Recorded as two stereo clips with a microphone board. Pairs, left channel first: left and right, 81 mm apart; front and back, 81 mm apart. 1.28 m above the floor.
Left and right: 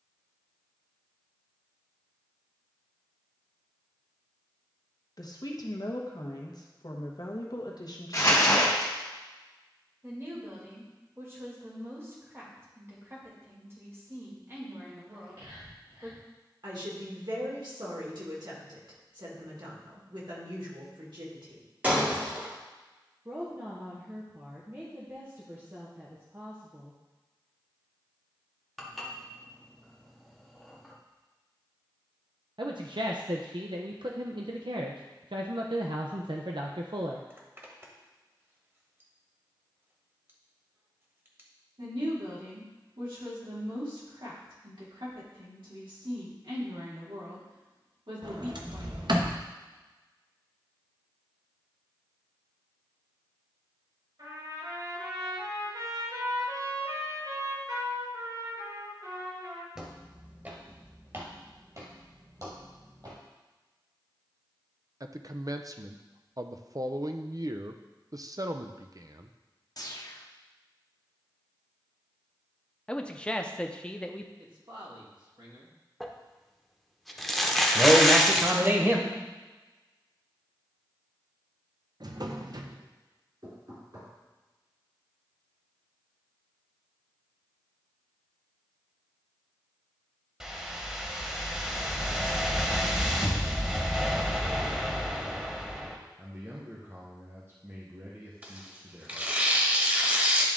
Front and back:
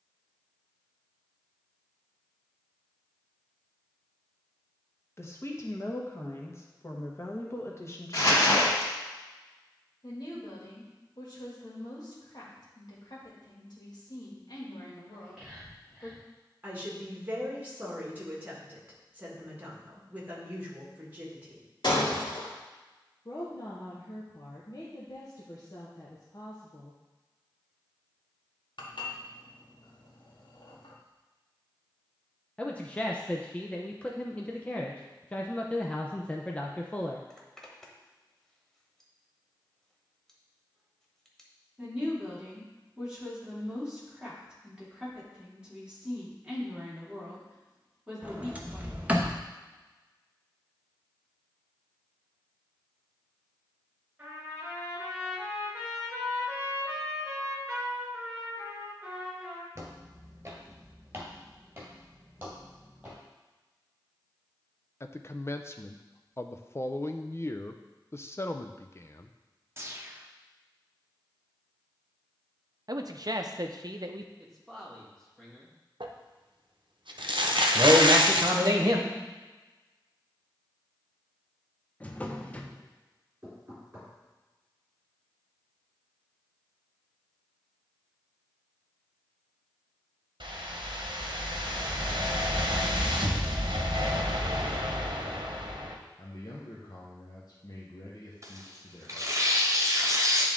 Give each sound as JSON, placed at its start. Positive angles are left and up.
{"t": 5.2, "sound": "a woman speaking", "azimuth_deg": 55, "distance_m": 1.1}
{"t": 8.1, "sound": "crumpling", "azimuth_deg": 40, "distance_m": 1.5}
{"t": 10.0, "sound": "a woman speaking", "azimuth_deg": -30, "distance_m": 2.0}
{"t": 15.1, "sound": "whispering", "azimuth_deg": -95, "distance_m": 2.5}
{"t": 16.6, "sound": "a woman speaking", "azimuth_deg": -110, "distance_m": 2.0}
{"t": 21.8, "sound": "breaking glass", "azimuth_deg": -20, "distance_m": 1.9}
{"t": 23.2, "sound": "a woman speaking", "azimuth_deg": -35, "distance_m": 1.0}
{"t": 28.8, "sound": "dishes clattering", "azimuth_deg": 0, "distance_m": 1.2}
{"t": 32.6, "sound": "a man speaking", "azimuth_deg": -75, "distance_m": 0.5}
{"t": 37.3, "sound": "a zipper", "azimuth_deg": -80, "distance_m": 1.1}
{"t": 41.8, "sound": "a woman speaking", "azimuth_deg": -100, "distance_m": 2.5}
{"t": 48.2, "sound": "a sliding door", "azimuth_deg": -110, "distance_m": 0.8}
{"t": 54.2, "sound": "a trumpet", "azimuth_deg": -110, "distance_m": 3.5}
{"t": 59.8, "sound": "footsteps", "azimuth_deg": -165, "distance_m": 1.4}
{"t": 65.0, "sound": "a man speaking", "azimuth_deg": -55, "distance_m": 0.5}
{"t": 69.8, "sound": "a whoosh", "azimuth_deg": 125, "distance_m": 0.7}
{"t": 72.9, "sound": "a man speaking", "azimuth_deg": 165, "distance_m": 0.6}
{"t": 74.4, "sound": "a man speaking", "azimuth_deg": -85, "distance_m": 2.0}
{"t": 76.0, "sound": "crumpling", "azimuth_deg": 180, "distance_m": 0.7}
{"t": 77.8, "sound": "a man speaking", "azimuth_deg": -150, "distance_m": 1.2}
{"t": 82.0, "sound": "a drawer", "azimuth_deg": -70, "distance_m": 0.6}
{"t": 83.4, "sound": "knocking", "azimuth_deg": -120, "distance_m": 3.5}
{"t": 90.4, "sound": "a whoosh", "azimuth_deg": -170, "distance_m": 0.9}
{"t": 96.2, "sound": "a man speaking", "azimuth_deg": -30, "distance_m": 1.0}
{"t": 98.4, "sound": "tearing paper", "azimuth_deg": -150, "distance_m": 1.4}